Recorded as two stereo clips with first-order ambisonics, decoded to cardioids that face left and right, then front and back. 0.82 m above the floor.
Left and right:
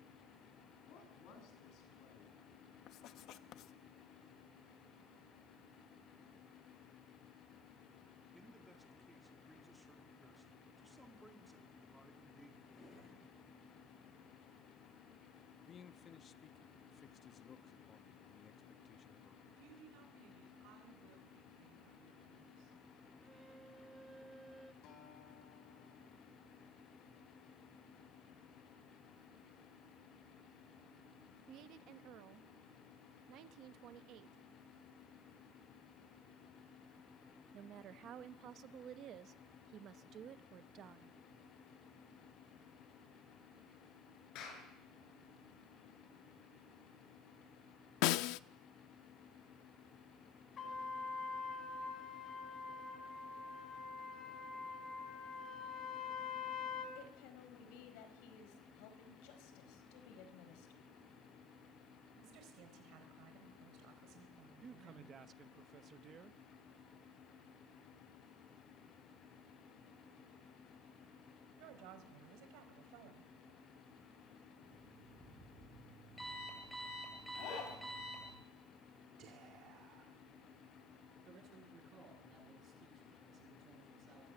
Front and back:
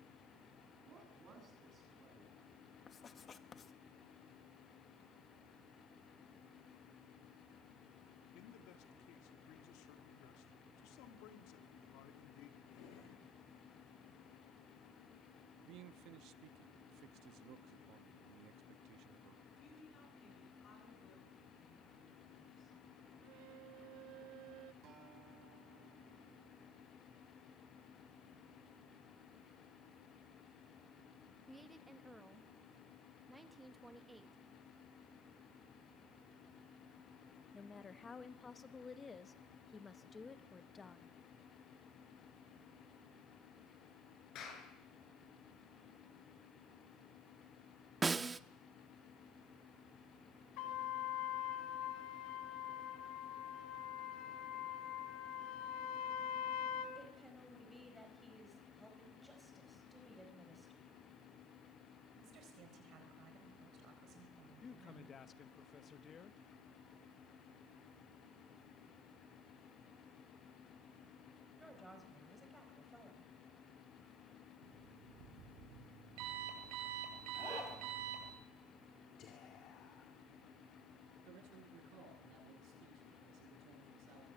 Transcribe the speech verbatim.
What was this place? In the best case, it brings a certain rest to some brains that can drive indeed. Being finished speaking, he fixed his looks upon me in the expectation of her. You do not think I will. Created an Earl, nineteen twenty-eight. No matter how impossible it is, he must do it or die. It can only be that he is helping justice to be administered. Mister Scanty had a private in the post office. You come and ask him, Professor dear. Osborne is a capital fellow. Damn. The return of your call, that will speak to you as a return from salary.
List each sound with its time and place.
0.8 s a woman speaking: 120° left, 7.5 m
2.9 s writing: 65° left, 0.8 m
8.3 s a man speaking: 5° right, 2 m
12.7 s a drawer: 20° left, 8.5 m
15.6 s a man speaking: 150° left, 0.8 m
19.5 s a woman speaking: 65° right, 9 m
23.2 s a violin: 170° right, 1.1 m
24.8 s a guitar: 130° left, 5 m
31.5 s a woman speaking: 100° right, 1.1 m
37.5 s a woman speaking: 65° right, 0.9 m
44.4 s a clap: 50° left, 8 m
48.0 s a snare drum: 105° left, 0.5 m
50.6 s a trumpet: 30° left, 3.5 m
57.0 s a woman speaking: 90° left, 4.5 m
62.2 s a woman speaking: 130° right, 4.5 m
64.6 s a man speaking: 50° right, 0.9 m
71.6 s a woman speaking: 95° right, 4 m
74.6 s an alarm clock: 175° left, 9.5 m
77.3 s a zipper: 70° left, 6 m
79.2 s whispering: 45° right, 2 m
81.2 s a man speaking: 150° right, 9.5 m